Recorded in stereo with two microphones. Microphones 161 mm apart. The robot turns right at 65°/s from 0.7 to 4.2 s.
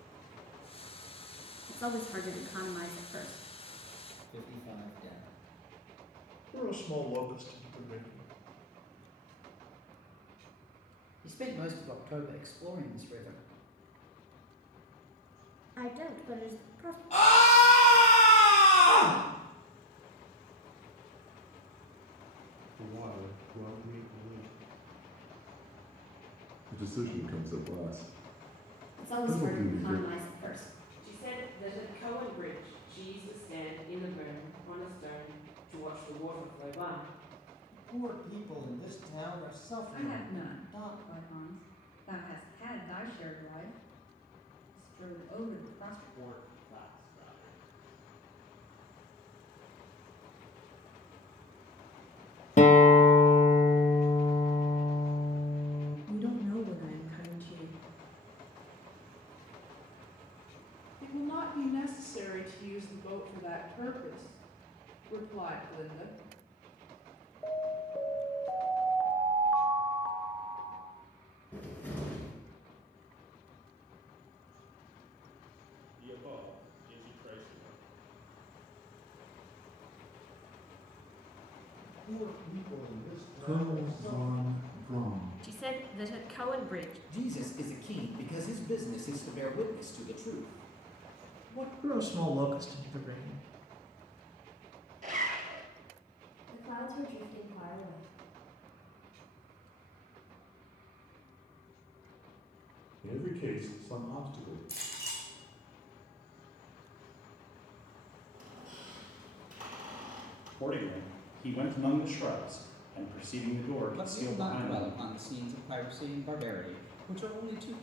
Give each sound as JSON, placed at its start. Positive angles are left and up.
{"t": 1.7, "sound": "a woman speaking", "azimuth_deg": 140, "distance_m": 1.4}
{"t": 4.3, "sound": "a man speaking", "side_deg": 45, "distance_m": 2.5}
{"t": 6.5, "sound": "a man speaking", "side_deg": 55, "distance_m": 2.5}
{"t": 11.2, "sound": "a man speaking", "side_deg": -55, "distance_m": 2.5}
{"t": 15.8, "sound": "a woman speaking", "side_deg": -15, "distance_m": 1.5}
{"t": 17.1, "sound": "a scream", "side_deg": 50, "distance_m": 4.0}
{"t": 22.8, "sound": "a man speaking", "side_deg": -60, "distance_m": 2.0}
{"t": 26.7, "sound": "a man speaking", "side_deg": -15, "distance_m": 1.3}
{"t": 29.0, "sound": "a woman speaking", "side_deg": 50, "distance_m": 3.5}
{"t": 31.0, "sound": "a woman speaking", "side_deg": 70, "distance_m": 4.0}
{"t": 37.7, "sound": "a man speaking", "side_deg": 30, "distance_m": 2.5}
{"t": 39.9, "sound": "a woman speaking", "side_deg": 55, "distance_m": 3.5}
{"t": 46.1, "sound": "a man speaking", "side_deg": 55, "distance_m": 3.0}
{"t": 52.6, "sound": "a guitar", "side_deg": 50, "distance_m": 0.7}
{"t": 56.1, "sound": "a woman speaking", "side_deg": 10, "distance_m": 1.9}
{"t": 61.0, "sound": "a woman speaking", "side_deg": 45, "distance_m": 3.0}
{"t": 67.4, "sound": "an alarm", "side_deg": 5, "distance_m": 0.8}
{"t": 71.5, "sound": "a cupboard door", "side_deg": 10, "distance_m": 1.9}
{"t": 76.0, "sound": "a man speaking", "side_deg": -55, "distance_m": 2.5}
{"t": 81.8, "sound": "a man speaking", "side_deg": 65, "distance_m": 3.5}
{"t": 83.4, "sound": "a man speaking", "side_deg": -30, "distance_m": 1.8}
{"t": 85.4, "sound": "a woman speaking", "side_deg": 0, "distance_m": 1.1}
{"t": 87.1, "sound": "a man speaking", "side_deg": 50, "distance_m": 2.5}
{"t": 91.8, "sound": "a man speaking", "side_deg": -25, "distance_m": 1.3}
{"t": 95.0, "sound": "a zipper", "side_deg": -55, "distance_m": 1.0}
{"t": 96.5, "sound": "a woman speaking", "side_deg": 50, "distance_m": 4.5}
{"t": 103.0, "sound": "a man speaking", "side_deg": 45, "distance_m": 3.0}
{"t": 104.7, "sound": "a clink", "side_deg": 75, "distance_m": 3.0}
{"t": 108.3, "sound": "a squeak", "side_deg": -55, "distance_m": 2.5}
{"t": 110.6, "sound": "a man speaking", "side_deg": 55, "distance_m": 3.0}
{"t": 113.9, "sound": "a man speaking", "side_deg": -35, "distance_m": 1.9}